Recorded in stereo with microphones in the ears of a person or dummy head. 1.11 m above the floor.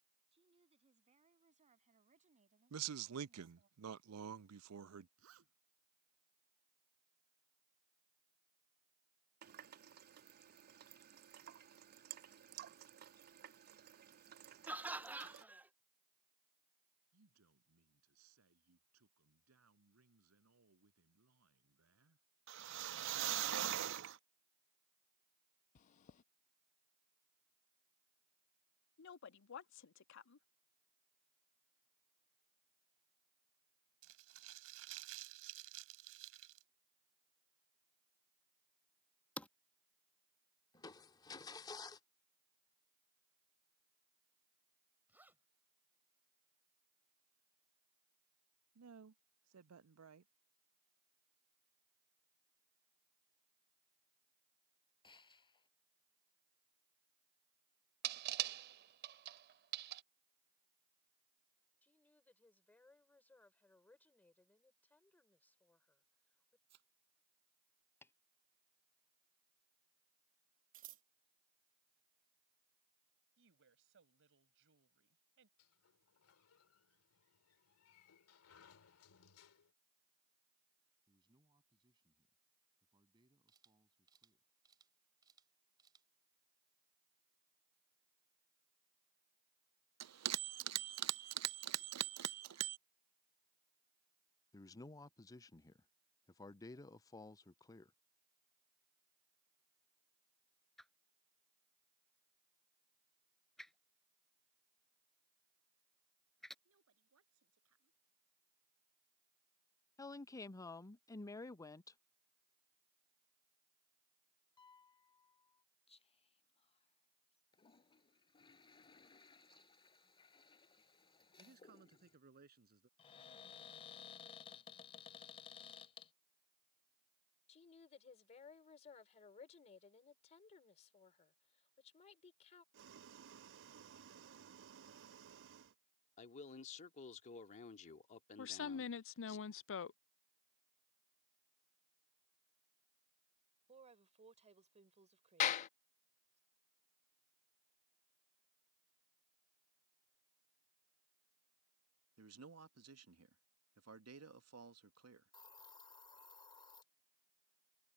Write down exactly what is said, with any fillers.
She knew that his very reserve had originated in Missus Lincoln, not long before her You don't mean to say you took him down, rings and all, with him lying there? Nobody wants him to come. No, said Button-Bright. She knew that his very reserve had originated in a tenderness for her. With You wear so little jewelry, and there is no opposition here, if our data of falls are clear. There is no opposition here, if our data of falls are clear. Nobody wants him to come. Helen came home, and Mary went. It is common to think of relations as the... She knew that his very reserve had originated in a tenderness for her, which might be cow... I will in circles go around you, up and down. For some minutes, no one spoke. Pour over four tablespoonfuls of cream. There is no opposition here, if our data of falls are clear.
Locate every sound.
0.3 s a woman speaking: 30° right (ahead or behind); by 3.7 s 45° right (ahead or behind)
2.7 s a man speaking: 90° right
5.2 s a zipper: 75° right (ahead or behind)
9.4 s a running tap: 45° right (ahead or behind)
14.7 s laughter: 10° right (ahead or behind)
17.1 s a man speaking: 80° right
22.5 s a whoosh: 65° right (ahead or behind)
25.8 s chewing: 40° left (ahead or behind)
29.0 s a woman speaking: 65° left (ahead or behind)
34.0 s crumpling: 75° right (ahead or behind)
39.4 s typing on a keyboard: 10° left (ahead or behind)
40.7 s crushing: 20° left (ahead or behind)
45.1 s a zipper: 10° right (ahead or behind)
48.8 s a woman speaking: 90° right
55.0 s a gunshot: 30° left (ahead or behind)
58.0 s crushing: 55° right (ahead or behind)
61.8 s a woman speaking: 10° left (ahead or behind)
66.7 s a thud: 55° right (ahead or behind)
68.0 s tapping: 15° left (ahead or behind)
70.7 s scissors: 40° right (ahead or behind)
73.4 s a woman speaking: 70° right (ahead or behind)
75.6 s a sliding door: 80° left
81.1 s a man speaking: 25° right (ahead or behind)
83.5 s a camera shutter: 25° right (ahead or behind)
90.0 s a bell: 80° right
94.5 s a man speaking: 20° left (ahead or behind)
100.8 s a whoosh: 5° left (ahead or behind)
106.7 s a woman speaking: 80° right
110.0 s a woman speaking: 20° left (ahead or behind)
114.6 s a piano: 25° left (ahead or behind)
115.9 s whispering: 30° left (ahead or behind)
117.5 s a toilet flushing: 30° left (ahead or behind)
121.4 s a man speaking: 45° right (ahead or behind)
123.0 s a cupboard door: 30° left (ahead or behind)
127.5 s a woman speaking: 35° left (ahead or behind)
132.7 s boiling: 60° right (ahead or behind)
136.2 s a man speaking: 40° left (ahead or behind)
138.4 s a woman speaking: 65° left (ahead or behind)
143.7 s a woman speaking: 30° right (ahead or behind)
145.4 s a clap: 40° left (ahead or behind)
152.2 s a man speaking: 75° right (ahead or behind)
155.3 s a hiss: 25° left (ahead or behind)